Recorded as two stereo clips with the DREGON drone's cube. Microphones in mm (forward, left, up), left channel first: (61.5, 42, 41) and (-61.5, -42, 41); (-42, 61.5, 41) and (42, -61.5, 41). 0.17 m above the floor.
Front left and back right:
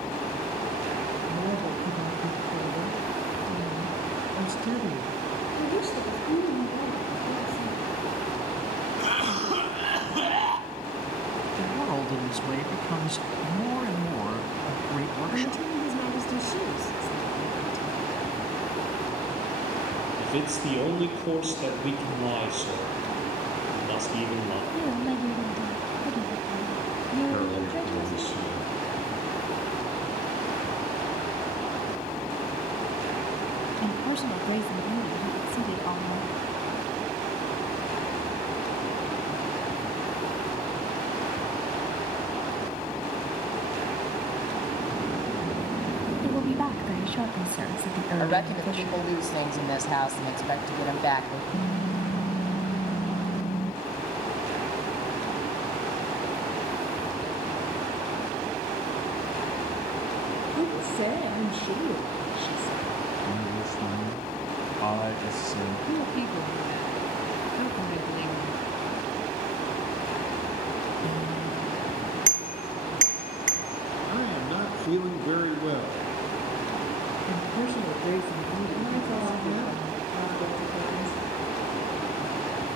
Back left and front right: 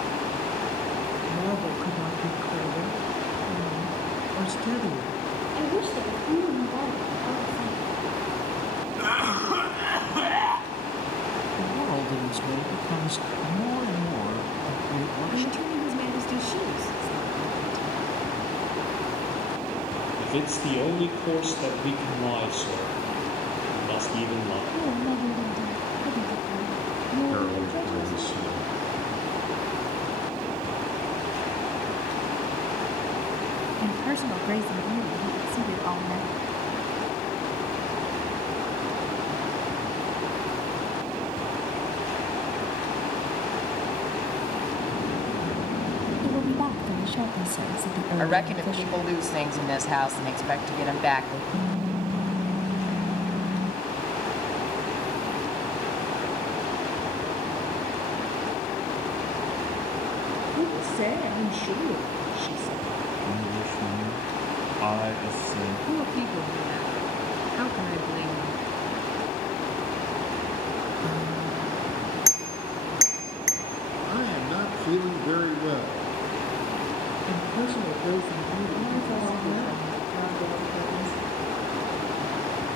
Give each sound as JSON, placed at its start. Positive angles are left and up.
{"t": 1.3, "sound": "a woman speaking", "azimuth_deg": -150, "distance_m": 2.5}
{"t": 5.6, "sound": "a woman speaking", "azimuth_deg": 25, "distance_m": 6.0}
{"t": 9.0, "sound": "a cough", "azimuth_deg": -125, "distance_m": 1.6}
{"t": 11.6, "sound": "a man speaking", "azimuth_deg": 115, "distance_m": 1.6}
{"t": 15.3, "sound": "a woman speaking", "azimuth_deg": -35, "distance_m": 2.5}
{"t": 20.2, "sound": "a man speaking", "azimuth_deg": 175, "distance_m": 5.0}
{"t": 24.7, "sound": "a woman speaking", "azimuth_deg": 115, "distance_m": 1.1}
{"t": 27.3, "sound": "a man speaking", "azimuth_deg": 70, "distance_m": 2.0}
{"t": 33.8, "sound": "a woman speaking", "azimuth_deg": 5, "distance_m": 1.3}
{"t": 44.8, "sound": "a sliding door", "azimuth_deg": 120, "distance_m": 7.0}
{"t": 46.2, "sound": "a woman speaking", "azimuth_deg": -70, "distance_m": 1.2}
{"t": 48.2, "sound": "a woman speaking", "azimuth_deg": 25, "distance_m": 1.1}
{"t": 51.5, "sound": "typing on a keyboard", "azimuth_deg": -5, "distance_m": 0.8}
{"t": 60.5, "sound": "a woman speaking", "azimuth_deg": -95, "distance_m": 3.0}
{"t": 63.2, "sound": "a man speaking", "azimuth_deg": 0, "distance_m": 1.3}
{"t": 65.9, "sound": "a woman speaking", "azimuth_deg": 20, "distance_m": 2.0}
{"t": 71.0, "sound": "a bicycle bell", "azimuth_deg": -120, "distance_m": 2.0}
{"t": 74.1, "sound": "a man speaking", "azimuth_deg": -105, "distance_m": 2.5}
{"t": 77.3, "sound": "a woman speaking", "azimuth_deg": 70, "distance_m": 3.5}
{"t": 78.8, "sound": "a woman speaking", "azimuth_deg": 170, "distance_m": 3.5}